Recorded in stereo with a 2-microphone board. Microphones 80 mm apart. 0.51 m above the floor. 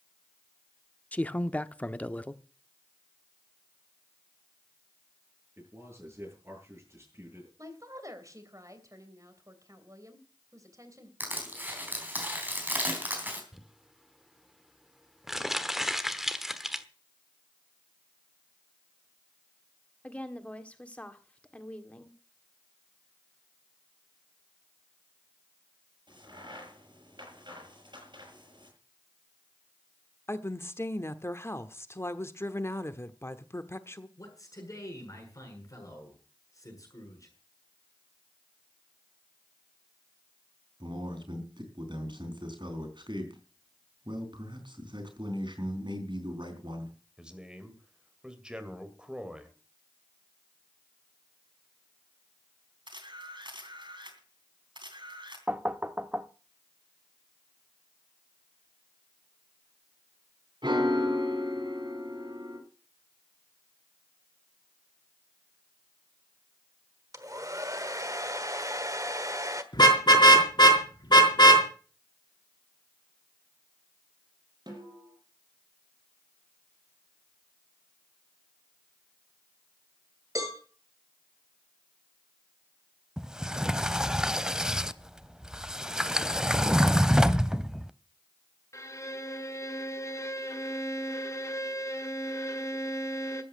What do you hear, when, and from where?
1.1 s a man speaking: 20° left (ahead or behind), 0.7 m
5.6 s a man speaking: 35° right (ahead or behind), 8 m
7.6 s a woman speaking: 45° right (ahead or behind), 3 m
11.2 s crushing: 20° right (ahead or behind), 4 m
13.5 s crumpling: 5° right (ahead or behind), 1.1 m
20.0 s a woman speaking: 15° left (ahead or behind), 1.5 m
26.1 s a crack: 75° right (ahead or behind), 8 m
30.3 s a woman speaking: 30° left (ahead or behind), 1.0 m
34.2 s a man speaking: 45° left (ahead or behind), 7 m
40.8 s a man speaking: 80° right, 4 m
47.2 s a man speaking: 10° right (ahead or behind), 2.5 m
52.9 s a camera shutter: 80° right, 3 m
55.5 s knocking: 20° right (ahead or behind), 0.7 m
60.6 s a piano: 75° right (ahead or behind), 3.5 m
67.1 s a hair dryer: 45° right (ahead or behind), 1.2 m
69.7 s a car horn: 65° left (ahead or behind), 4.5 m
74.7 s a snare drum: 60° right (ahead or behind), 5.5 m
80.3 s a cowbell: 40° right (ahead or behind), 9 m
83.2 s a sliding door: 5° right (ahead or behind), 0.6 m
88.7 s a violin: 40° left (ahead or behind), 1.5 m